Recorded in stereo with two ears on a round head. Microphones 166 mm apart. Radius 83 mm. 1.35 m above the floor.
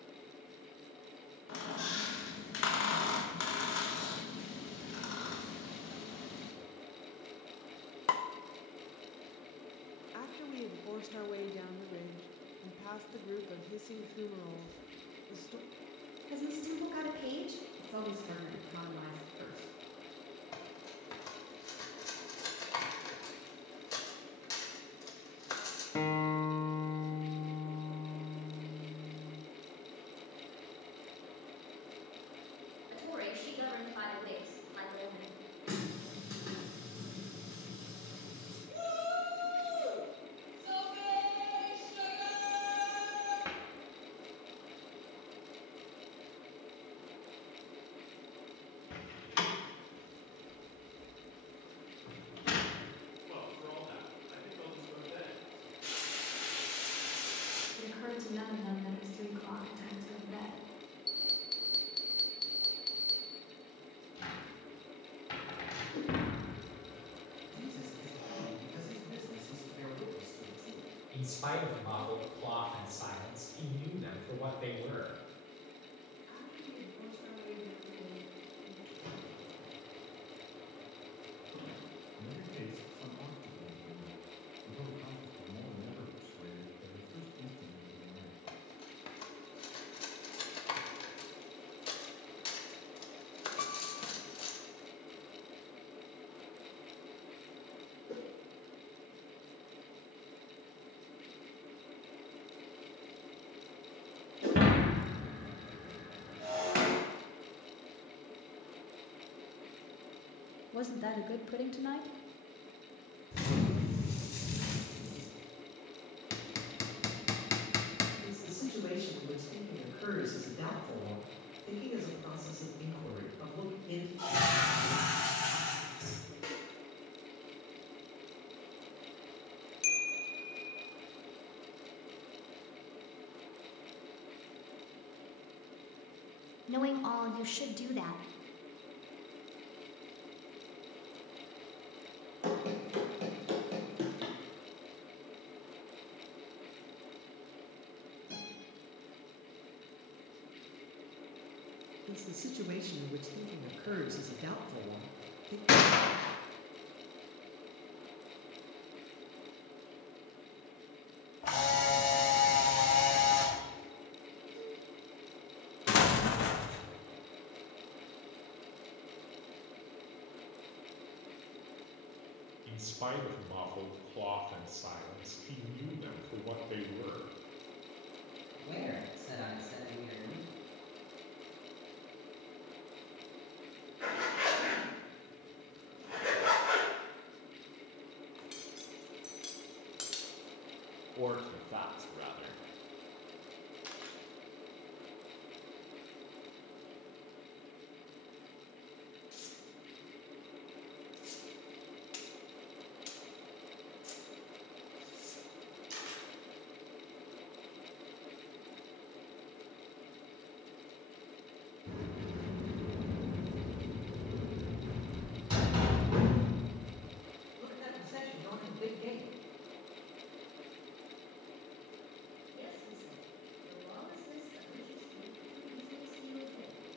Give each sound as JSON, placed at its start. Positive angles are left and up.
{"t": 1.5, "sound": "a squeak", "side_deg": 70, "distance_m": 1.1}
{"t": 8.1, "sound": "a pop", "side_deg": 75, "distance_m": 0.6}
{"t": 10.1, "sound": "a woman speaking", "side_deg": 25, "distance_m": 0.5}
{"t": 14.6, "sound": "tearing paper", "side_deg": -25, "distance_m": 4.0}
{"t": 16.3, "sound": "a woman speaking", "side_deg": -45, "distance_m": 1.1}
{"t": 17.8, "sound": "a woman speaking", "side_deg": -50, "distance_m": 0.6}
{"t": 20.5, "sound": "cutlery clinking", "side_deg": 20, "distance_m": 1.0}
{"t": 25.9, "sound": "a guitar", "side_deg": 15, "distance_m": 0.6}
{"t": 32.9, "sound": "a woman speaking", "side_deg": -65, "distance_m": 1.8}
{"t": 35.7, "sound": "a running tap", "side_deg": -20, "distance_m": 3.0}
{"t": 38.7, "sound": "a shout", "side_deg": -45, "distance_m": 1.6}
{"t": 43.5, "sound": "a cupboard door", "side_deg": -15, "distance_m": 0.9}
{"t": 48.9, "sound": "a door slam", "side_deg": 65, "distance_m": 1.2}
{"t": 53.3, "sound": "a man speaking", "side_deg": -10, "distance_m": 3.5}
{"t": 55.8, "sound": "frying", "side_deg": 10, "distance_m": 3.0}
{"t": 57.8, "sound": "a woman speaking", "side_deg": -5, "distance_m": 2.5}
{"t": 61.1, "sound": "an alarm", "side_deg": 0, "distance_m": 0.6}
{"t": 64.2, "sound": "a cupboard door", "side_deg": 25, "distance_m": 3.5}
{"t": 65.9, "sound": "breaking glass", "side_deg": 45, "distance_m": 1.0}
{"t": 67.5, "sound": "a man speaking", "side_deg": -25, "distance_m": 4.0}
{"t": 71.1, "sound": "a man speaking", "side_deg": 0, "distance_m": 4.0}
{"t": 76.3, "sound": "a woman speaking", "side_deg": 25, "distance_m": 4.5}
{"t": 78.8, "sound": "a drawer", "side_deg": -40, "distance_m": 2.5}
{"t": 82.2, "sound": "a man speaking", "side_deg": 15, "distance_m": 1.7}
{"t": 88.5, "sound": "cutlery clinking", "side_deg": 30, "distance_m": 0.8}
{"t": 93.6, "sound": "a piano", "side_deg": 55, "distance_m": 0.6}
{"t": 98.1, "sound": "a whoosh", "side_deg": 15, "distance_m": 2.5}
{"t": 104.4, "sound": "breaking glass", "side_deg": -50, "distance_m": 1.7}
{"t": 110.7, "sound": "a woman speaking", "side_deg": 45, "distance_m": 0.8}
{"t": 113.3, "sound": "an explosion", "side_deg": 55, "distance_m": 2.0}
{"t": 116.3, "sound": "hammering", "side_deg": 15, "distance_m": 0.6}
{"t": 118.2, "sound": "a man speaking", "side_deg": 15, "distance_m": 4.5}
{"t": 124.2, "sound": "a toilet flushing", "side_deg": 20, "distance_m": 3.5}
{"t": 126.4, "sound": "a snare drum", "side_deg": 20, "distance_m": 1.6}
{"t": 129.8, "sound": "a chime", "side_deg": 30, "distance_m": 1.1}
{"t": 136.7, "sound": "a woman speaking", "side_deg": 70, "distance_m": 0.8}
{"t": 142.4, "sound": "running footsteps", "side_deg": -45, "distance_m": 1.8}
{"t": 148.3, "sound": "a guitar", "side_deg": -15, "distance_m": 4.0}
{"t": 152.1, "sound": "a man speaking", "side_deg": -50, "distance_m": 0.7}
{"t": 155.7, "sound": "a gunshot", "side_deg": 55, "distance_m": 0.8}
{"t": 161.4, "sound": "a camera shutter", "side_deg": 40, "distance_m": 1.8}
{"t": 164.5, "sound": "a cowbell", "side_deg": -15, "distance_m": 2.5}
{"t": 165.9, "sound": "an explosion", "side_deg": 65, "distance_m": 0.8}
{"t": 172.7, "sound": "a man speaking", "side_deg": -35, "distance_m": 1.0}
{"t": 178.5, "sound": "a man speaking", "side_deg": -35, "distance_m": 3.5}
{"t": 184.0, "sound": "a zipper", "side_deg": -5, "distance_m": 2.5}
{"t": 188.4, "sound": "cutlery clinking", "side_deg": -5, "distance_m": 0.9}
{"t": 191.2, "sound": "a man speaking", "side_deg": -35, "distance_m": 0.7}
{"t": 193.8, "sound": "a camera shutter", "side_deg": -10, "distance_m": 0.7}
{"t": 199.3, "sound": "tearing paper", "side_deg": 75, "distance_m": 1.2}
{"t": 205.9, "sound": "a camera shutter", "side_deg": -55, "distance_m": 2.0}
{"t": 211.9, "sound": "a sliding door", "side_deg": -25, "distance_m": 3.5}
{"t": 217.6, "sound": "a man speaking", "side_deg": -20, "distance_m": 4.0}
{"t": 222.5, "sound": "a woman speaking", "side_deg": -20, "distance_m": 3.0}